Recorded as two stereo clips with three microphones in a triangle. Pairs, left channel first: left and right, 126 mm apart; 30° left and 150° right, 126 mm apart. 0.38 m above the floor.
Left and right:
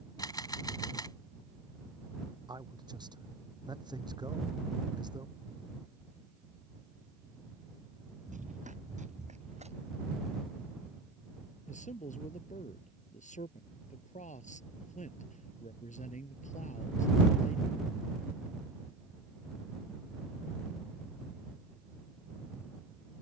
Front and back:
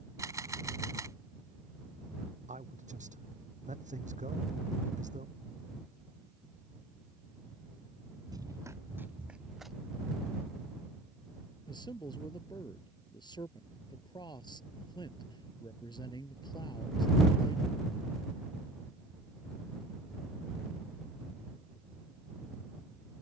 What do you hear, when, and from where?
0.2 s a camera shutter: 150° left
2.5 s a man speaking: 145° right
8.3 s running footsteps: 95° right; by 9.7 s 60° right
11.7 s a man speaking: 85° left